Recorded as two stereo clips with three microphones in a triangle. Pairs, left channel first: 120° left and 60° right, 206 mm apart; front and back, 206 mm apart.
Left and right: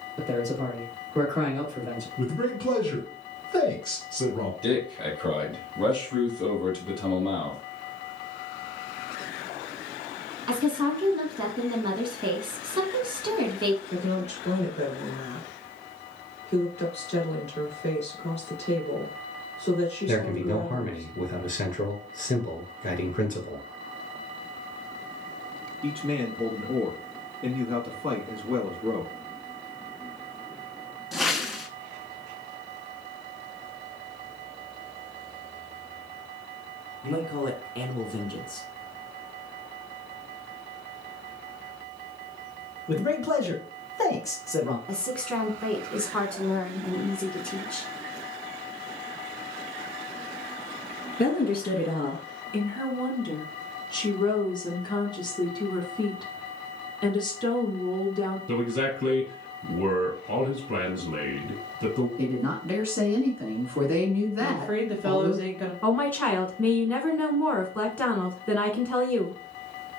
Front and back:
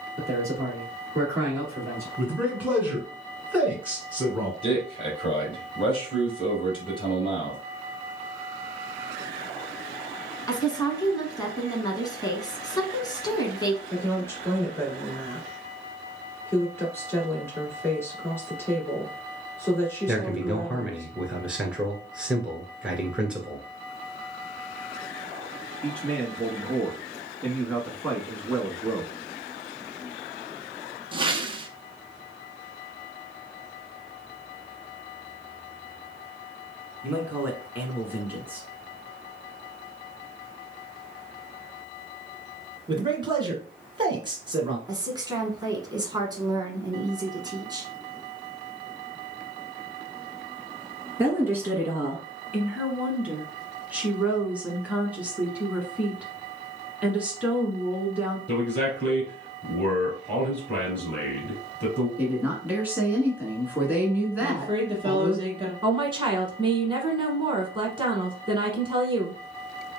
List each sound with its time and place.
0.2 s a man speaking: 115° right, 1.6 m
2.2 s a man speaking: 110° left, 1.8 m
4.6 s a man speaking: 60° left, 2.5 m
10.5 s a woman speaking: 40° right, 1.1 m
13.9 s a woman speaking: 75° left, 2 m
20.1 s a man speaking: 95° left, 1.4 m
25.8 s a man speaking: 75° right, 1.1 m
31.1 s a whoosh: 150° right, 0.6 m
37.0 s a man speaking: 115° left, 1.2 m
42.9 s a man speaking: 165° left, 1.2 m
44.9 s a woman speaking: 165° right, 1.1 m
51.2 s a woman speaking: 105° left, 1.9 m
52.5 s a woman speaking: 110° left, 1.2 m
58.5 s a man speaking: 85° left, 2.5 m
62.2 s a woman speaking: 115° right, 1.4 m
64.4 s a woman speaking: 140° right, 1.4 m
65.8 s a woman speaking: 170° right, 1.1 m